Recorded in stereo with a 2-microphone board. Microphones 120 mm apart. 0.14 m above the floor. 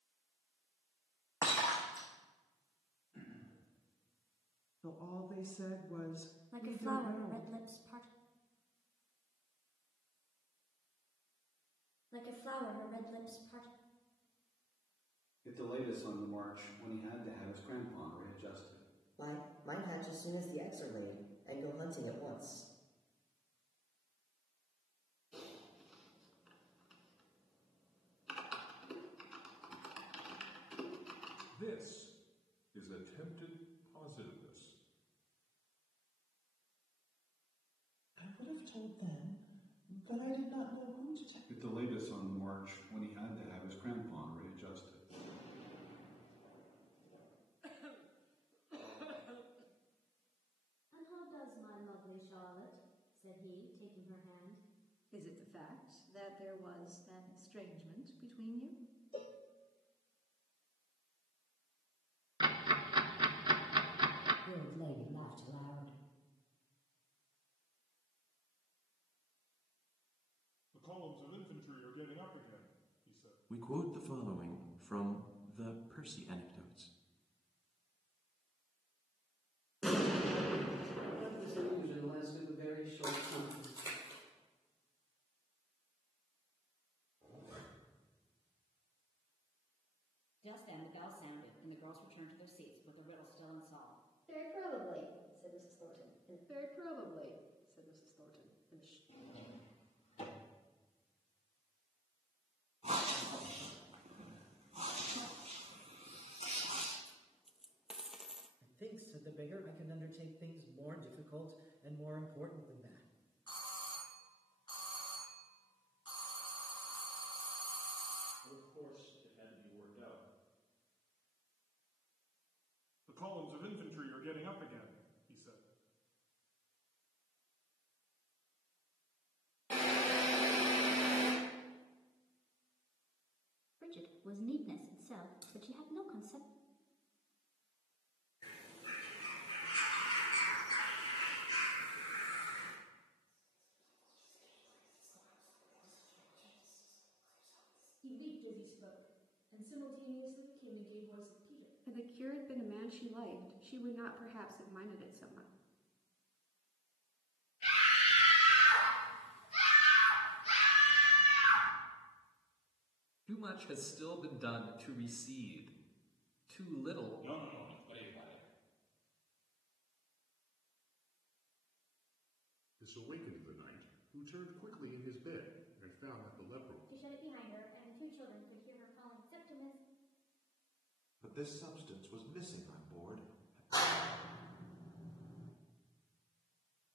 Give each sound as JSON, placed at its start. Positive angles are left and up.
{"t": 1.4, "sound": "breaking glass", "side_deg": 20, "distance_m": 3.5}
{"t": 3.1, "sound": "throat clearing", "side_deg": 5, "distance_m": 4.0}
{"t": 4.8, "sound": "a woman speaking", "side_deg": 20, "distance_m": 1.3}
{"t": 6.5, "sound": "a woman speaking", "side_deg": -20, "distance_m": 1.0}
{"t": 12.1, "sound": "a woman speaking", "side_deg": 30, "distance_m": 2.0}
{"t": 15.4, "sound": "a man speaking", "side_deg": 25, "distance_m": 3.5}
{"t": 19.2, "sound": "a man speaking", "side_deg": 35, "distance_m": 2.0}
{"t": 25.3, "sound": "typing on a keyboard", "side_deg": -5, "distance_m": 1.5}
{"t": 31.5, "sound": "a man speaking", "side_deg": 20, "distance_m": 1.6}
{"t": 38.2, "sound": "a woman speaking", "side_deg": 40, "distance_m": 2.5}
{"t": 41.5, "sound": "a man speaking", "side_deg": -10, "distance_m": 1.8}
{"t": 45.1, "sound": "an explosion", "side_deg": 60, "distance_m": 3.0}
{"t": 47.6, "sound": "a cough", "side_deg": -10, "distance_m": 1.3}
{"t": 50.9, "sound": "a woman speaking", "side_deg": 25, "distance_m": 1.6}
{"t": 55.1, "sound": "a woman speaking", "side_deg": -5, "distance_m": 1.3}
{"t": 59.1, "sound": "a cowbell", "side_deg": 50, "distance_m": 1.3}
{"t": 62.4, "sound": "ticking", "side_deg": -45, "distance_m": 0.5}
{"t": 64.5, "sound": "a woman speaking", "side_deg": 40, "distance_m": 2.5}
{"t": 70.7, "sound": "a man speaking", "side_deg": 50, "distance_m": 1.9}
{"t": 73.5, "sound": "a man speaking", "side_deg": 5, "distance_m": 1.1}
{"t": 79.8, "sound": "an explosion", "side_deg": 0, "distance_m": 1.4}
{"t": 81.1, "sound": "a man speaking", "side_deg": 10, "distance_m": 5.0}
{"t": 83.0, "sound": "a crack", "side_deg": -25, "distance_m": 3.0}
{"t": 87.2, "sound": "a zipper", "side_deg": -20, "distance_m": 4.5}
{"t": 90.4, "sound": "a woman speaking", "side_deg": 60, "distance_m": 2.0}
{"t": 94.3, "sound": "a woman speaking", "side_deg": -5, "distance_m": 5.0}
{"t": 96.5, "sound": "a woman speaking", "side_deg": 0, "distance_m": 1.5}
{"t": 99.1, "sound": "a drawer", "side_deg": 70, "distance_m": 2.0}
{"t": 102.8, "sound": "breathing", "side_deg": -60, "distance_m": 1.8}
{"t": 107.1, "sound": "a dropped coin", "side_deg": -5, "distance_m": 0.6}
{"t": 108.6, "sound": "a man speaking", "side_deg": -20, "distance_m": 1.5}
{"t": 113.5, "sound": "a doorbell", "side_deg": 40, "distance_m": 2.0}
{"t": 118.4, "sound": "a man speaking", "side_deg": 0, "distance_m": 3.0}
{"t": 123.1, "sound": "a man speaking", "side_deg": -20, "distance_m": 1.2}
{"t": 129.7, "sound": "a drill", "side_deg": 10, "distance_m": 3.5}
{"t": 133.8, "sound": "a woman speaking", "side_deg": -5, "distance_m": 1.2}
{"t": 135.4, "sound": "a crack", "side_deg": 45, "distance_m": 1.5}
{"t": 138.4, "sound": "a bird", "side_deg": 35, "distance_m": 2.5}
{"t": 143.3, "sound": "whispering", "side_deg": 15, "distance_m": 2.5}
{"t": 148.0, "sound": "a woman speaking", "side_deg": -35, "distance_m": 3.0}
{"t": 151.9, "sound": "a woman speaking", "side_deg": -10, "distance_m": 1.2}
{"t": 157.6, "sound": "a scream", "side_deg": 65, "distance_m": 3.0}
{"t": 163.3, "sound": "a man speaking", "side_deg": 5, "distance_m": 1.2}
{"t": 167.2, "sound": "a man speaking", "side_deg": 65, "distance_m": 3.0}
{"t": 172.8, "sound": "a man speaking", "side_deg": -40, "distance_m": 1.2}
{"t": 176.9, "sound": "a woman speaking", "side_deg": 30, "distance_m": 2.5}
{"t": 181.2, "sound": "a man speaking", "side_deg": -10, "distance_m": 1.6}
{"t": 183.7, "sound": "a clap", "side_deg": 35, "distance_m": 1.3}